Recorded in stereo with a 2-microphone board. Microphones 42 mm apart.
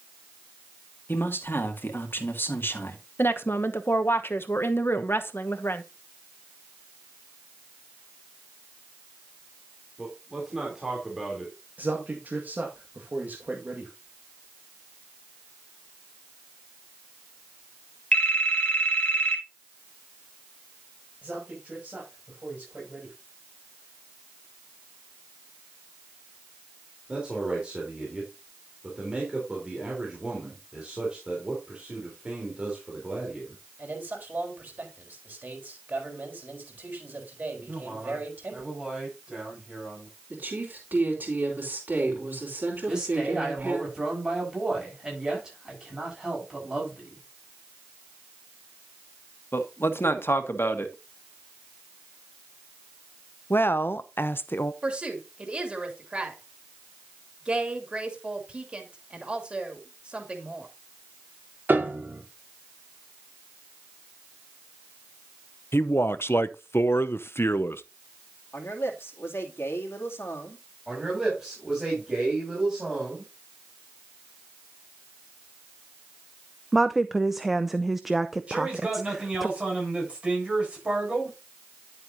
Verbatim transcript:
He must have the option of sunshine. The next moment, the four watchers were in the room wrestling with Ren. Well, let's not talk about it. His object drifts up before he's quite ready. His object drifts up before he's quite ready. That's all right, said the idiot. But the makeup of the average woman is such that what pursuit of fame does for the gladiator. And in such long perspectives, the states, governments, and institutions of today became no, very timid. I will lie down here on... The chief deity of a state was a central this figure... This day I am overthrown by a boy, and yet I cannot help but love thee. Well, let's not talk about it. Well, asked the old... Forsooth, it is aristocratic. Gay, graceful, piquant, and also something more. He walks like Thor the Fearless. On your lips was a gay little song. On your lips was a gay little song. Matvey put his hands in his jacket pockets. Sure he's got nothing else on him that's dangerous, Spargo?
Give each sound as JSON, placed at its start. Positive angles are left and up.
{"t": 1.1, "sound": "a man speaking", "side_deg": 60, "distance_m": 2.0}
{"t": 3.2, "sound": "a woman speaking", "side_deg": 65, "distance_m": 1.0}
{"t": 10.0, "sound": "a man speaking", "side_deg": -10, "distance_m": 3.0}
{"t": 11.8, "sound": "a man speaking", "side_deg": -45, "distance_m": 1.8}
{"t": 18.1, "sound": "a phone ringing", "side_deg": 25, "distance_m": 2.0}
{"t": 21.2, "sound": "a man speaking", "side_deg": -35, "distance_m": 6.0}
{"t": 27.1, "sound": "a man speaking", "side_deg": -25, "distance_m": 3.5}
{"t": 33.8, "sound": "a man speaking", "side_deg": -50, "distance_m": 4.0}
{"t": 37.7, "sound": "a man speaking", "side_deg": -30, "distance_m": 7.5}
{"t": 40.3, "sound": "a woman speaking", "side_deg": -50, "distance_m": 4.0}
{"t": 42.9, "sound": "a man speaking", "side_deg": -20, "distance_m": 8.5}
{"t": 49.5, "sound": "a man speaking", "side_deg": 70, "distance_m": 1.4}
{"t": 53.5, "sound": "a woman speaking", "side_deg": 65, "distance_m": 0.7}
{"t": 54.8, "sound": "a woman speaking", "side_deg": -30, "distance_m": 2.5}
{"t": 61.7, "sound": "a piano", "side_deg": -55, "distance_m": 1.5}
{"t": 65.7, "sound": "a man speaking", "side_deg": 75, "distance_m": 0.7}
{"t": 68.5, "sound": "a man speaking", "side_deg": 70, "distance_m": 2.5}
{"t": 70.9, "sound": "a man speaking", "side_deg": -15, "distance_m": 6.0}
{"t": 76.7, "sound": "a woman speaking", "side_deg": -5, "distance_m": 0.5}
{"t": 78.5, "sound": "a man speaking", "side_deg": -30, "distance_m": 7.5}